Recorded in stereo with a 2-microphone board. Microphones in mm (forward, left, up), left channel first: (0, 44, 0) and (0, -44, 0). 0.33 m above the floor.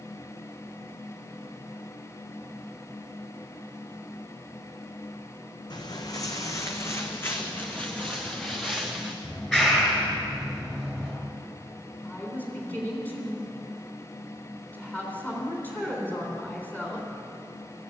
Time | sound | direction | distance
5.7 | footsteps | 55° left (ahead or behind) | 1.5 m
9.2 | a clap | 10° left (ahead or behind) | 4.5 m
12.0 | a woman speaking | 20° left (ahead or behind) | 3.5 m